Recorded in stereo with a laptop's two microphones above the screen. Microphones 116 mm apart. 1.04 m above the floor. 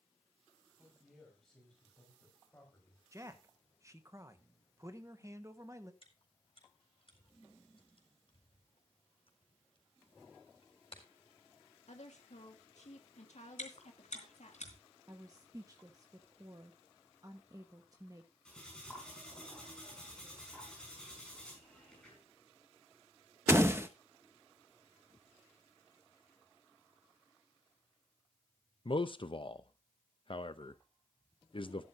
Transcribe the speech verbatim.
Pierre seems to hold the property. Jack, she cried, putting her hand over my lip. Others hurled cheap and childish epithets at me. I was speechless with horror, unable to make. Most of all, however, is the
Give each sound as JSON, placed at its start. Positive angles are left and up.
{"t": 0.8, "sound": "a man speaking", "side_deg": 0, "distance_m": 5.0}
{"t": 3.1, "sound": "a man speaking", "side_deg": -25, "distance_m": 1.1}
{"t": 6.0, "sound": "chewing", "side_deg": 50, "distance_m": 4.0}
{"t": 11.9, "sound": "a woman speaking", "side_deg": 75, "distance_m": 2.0}
{"t": 13.6, "sound": "chewing", "side_deg": 80, "distance_m": 3.5}
{"t": 15.1, "sound": "a woman speaking", "side_deg": -30, "distance_m": 1.2}
{"t": 18.4, "sound": "cutlery clinking", "side_deg": 5, "distance_m": 5.5}
{"t": 23.5, "sound": "a door slam", "side_deg": -20, "distance_m": 0.9}
{"t": 28.9, "sound": "a man speaking", "side_deg": 45, "distance_m": 0.5}